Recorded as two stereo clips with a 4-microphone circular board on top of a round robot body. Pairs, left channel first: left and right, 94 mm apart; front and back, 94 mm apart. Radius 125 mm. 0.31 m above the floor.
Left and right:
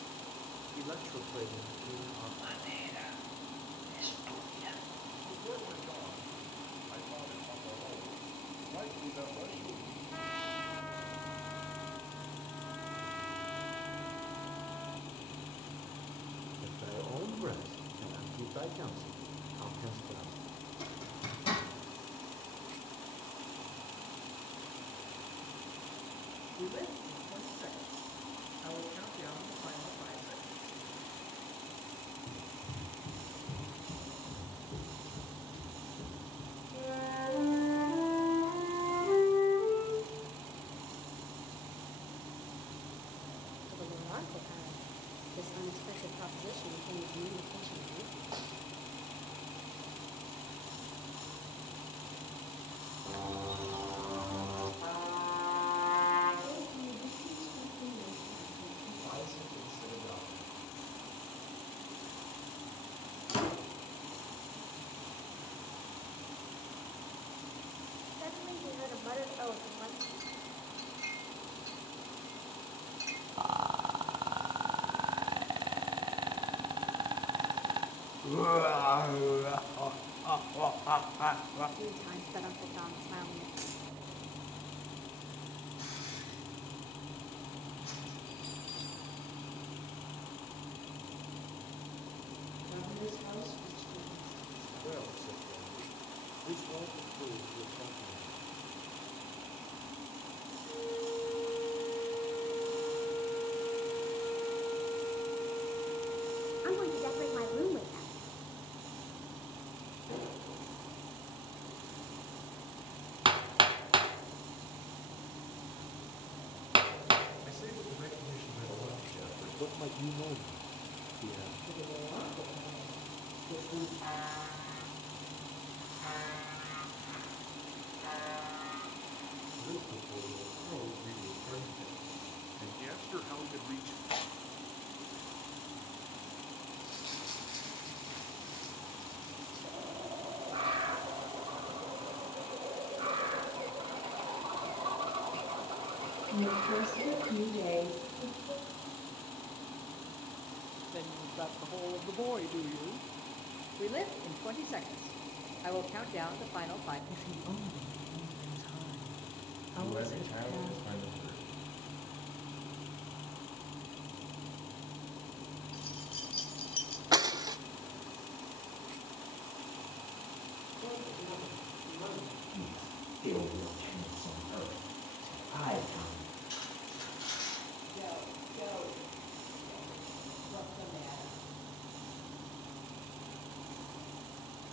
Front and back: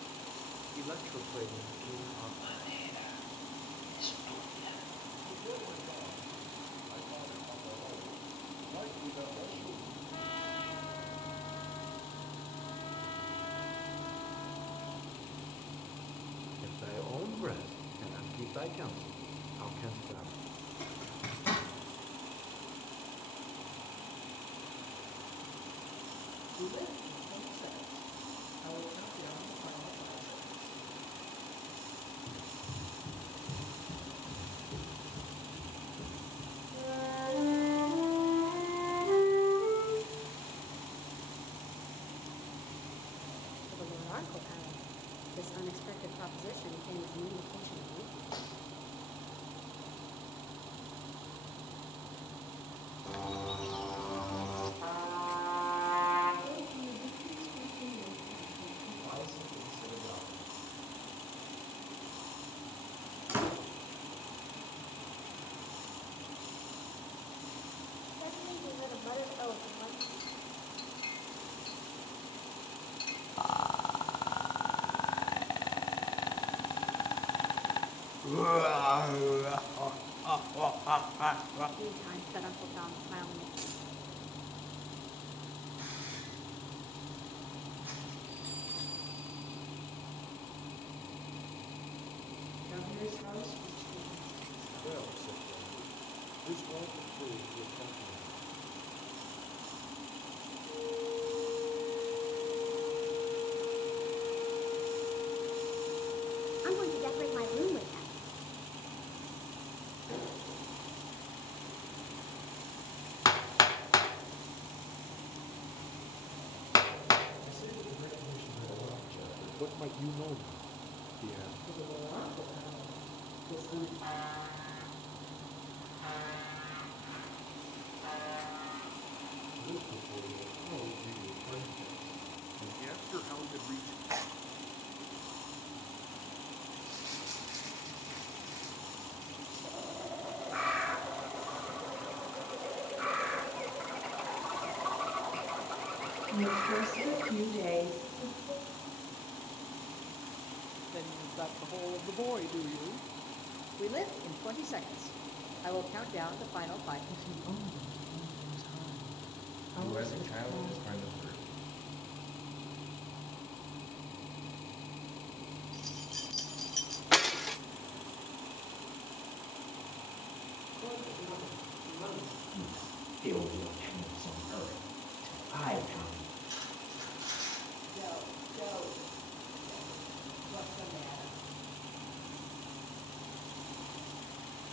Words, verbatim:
Il laccio twenty in maniera stupida. Get their own breath and keep thy company. How canst thou? We live in twenty-six. I will count down the final five seconds. The Lord Oracle added, this unexpected proposition came as an indication of weakness. Suddenly he heard a muttered oath and one Meantime, said Uncle Tom, smiling at the governor's house was to be his next stop. Well, said Granby, this won't improve with talking about it. I'm going to decorate my room with them. I say that the recognition read a lot, Shepherd. What might you know now? He asked. Well, the Lord Oracle added, this un- This proposal probably be a friend test. And he asked her how he could reach. In the course of a few days. Then you've got the whole of the boy, do you? We live in twenty seconds. I will count down the final five. If he only came in time. He was a child of his friend the third. Corporal's mother, mother. You must build your tents on earth till I come. Joe, Joe, said the woman, what's the matter?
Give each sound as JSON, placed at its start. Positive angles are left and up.
{"t": 0.8, "sound": "a man speaking", "azimuth_deg": -125, "distance_m": 1.7}
{"t": 2.4, "sound": "whispering", "azimuth_deg": -20, "distance_m": 3.0}
{"t": 5.2, "sound": "a man speaking", "azimuth_deg": -160, "distance_m": 2.0}
{"t": 10.1, "sound": "a trumpet", "azimuth_deg": 5, "distance_m": 1.6}
{"t": 16.6, "sound": "a man speaking", "azimuth_deg": -110, "distance_m": 2.0}
{"t": 20.8, "sound": "a zipper", "azimuth_deg": 70, "distance_m": 8.0}
{"t": 26.6, "sound": "a woman speaking", "azimuth_deg": 20, "distance_m": 4.5}
{"t": 32.3, "sound": "running footsteps", "azimuth_deg": 70, "distance_m": 6.5}
{"t": 36.7, "sound": "a flute", "azimuth_deg": 170, "distance_m": 4.0}
{"t": 43.7, "sound": "a woman speaking", "azimuth_deg": -60, "distance_m": 1.9}
{"t": 48.3, "sound": "a snare drum", "azimuth_deg": -45, "distance_m": 1.1}
{"t": 53.1, "sound": "a bird", "azimuth_deg": -80, "distance_m": 1.6}
{"t": 54.8, "sound": "a trumpet", "azimuth_deg": 105, "distance_m": 5.5}
{"t": 56.4, "sound": "a woman speaking", "azimuth_deg": 105, "distance_m": 6.5}
{"t": 59.0, "sound": "a man speaking", "azimuth_deg": 145, "distance_m": 7.5}
{"t": 63.3, "sound": "a door slam", "azimuth_deg": 110, "distance_m": 4.0}
{"t": 68.2, "sound": "a woman speaking", "azimuth_deg": -30, "distance_m": 1.9}
{"t": 70.0, "sound": "a clink", "azimuth_deg": -30, "distance_m": 2.5}
{"t": 73.4, "sound": "a rattle", "azimuth_deg": -45, "distance_m": 0.5}
{"t": 78.2, "sound": "laughter", "azimuth_deg": 80, "distance_m": 1.0}
{"t": 81.8, "sound": "a woman speaking", "azimuth_deg": -125, "distance_m": 1.2}
{"t": 83.6, "sound": "a dropped coin", "azimuth_deg": -150, "distance_m": 3.5}
{"t": 85.8, "sound": "a hiss", "azimuth_deg": 110, "distance_m": 5.5}
{"t": 88.3, "sound": "a bell", "azimuth_deg": 105, "distance_m": 8.0}
{"t": 92.6, "sound": "a woman speaking", "azimuth_deg": 100, "distance_m": 9.0}
{"t": 94.8, "sound": "a man speaking", "azimuth_deg": 45, "distance_m": 1.9}
{"t": 100.7, "sound": "a flute", "azimuth_deg": 0, "distance_m": 1.6}
{"t": 106.6, "sound": "a woman speaking", "azimuth_deg": 55, "distance_m": 1.3}
{"t": 110.1, "sound": "an explosion", "azimuth_deg": 75, "distance_m": 5.0}
{"t": 113.2, "sound": "hammering", "azimuth_deg": -55, "distance_m": 1.1}
{"t": 117.5, "sound": "a man speaking", "azimuth_deg": 5, "distance_m": 4.5}
{"t": 119.6, "sound": "a man speaking", "azimuth_deg": 100, "distance_m": 0.9}
{"t": 121.6, "sound": "a woman speaking", "azimuth_deg": 70, "distance_m": 6.5}
{"t": 124.0, "sound": "a buzzer", "azimuth_deg": 155, "distance_m": 8.0}
{"t": 129.6, "sound": "a man speaking", "azimuth_deg": -165, "distance_m": 5.5}
{"t": 132.8, "sound": "a man speaking", "azimuth_deg": -20, "distance_m": 1.5}
{"t": 134.1, "sound": "tearing paper", "azimuth_deg": 120, "distance_m": 0.7}
{"t": 136.7, "sound": "crumpling", "azimuth_deg": 125, "distance_m": 8.0}
{"t": 139.6, "sound": "a bird", "azimuth_deg": -100, "distance_m": 1.9}
{"t": 146.3, "sound": "a woman speaking", "azimuth_deg": 90, "distance_m": 7.0}
{"t": 148.5, "sound": "dishes clattering", "azimuth_deg": 110, "distance_m": 4.0}
{"t": 150.9, "sound": "a woman speaking", "azimuth_deg": 35, "distance_m": 0.9}
{"t": 153.8, "sound": "a woman speaking", "azimuth_deg": 35, "distance_m": 1.2}
{"t": 157.1, "sound": "a woman speaking", "azimuth_deg": 30, "distance_m": 2.0}
{"t": 159.8, "sound": "a man speaking", "azimuth_deg": 55, "distance_m": 2.5}
{"t": 165.7, "sound": "keys jangling", "azimuth_deg": 85, "distance_m": 1.9}
{"t": 167.1, "sound": "breaking glass", "azimuth_deg": -90, "distance_m": 0.9}
{"t": 170.8, "sound": "a man speaking", "azimuth_deg": 75, "distance_m": 9.0}
{"t": 172.5, "sound": "a woman speaking", "azimuth_deg": 80, "distance_m": 8.5}
{"t": 176.5, "sound": "cutlery clinking", "azimuth_deg": 130, "distance_m": 5.0}
{"t": 177.9, "sound": "a man speaking", "azimuth_deg": 120, "distance_m": 8.5}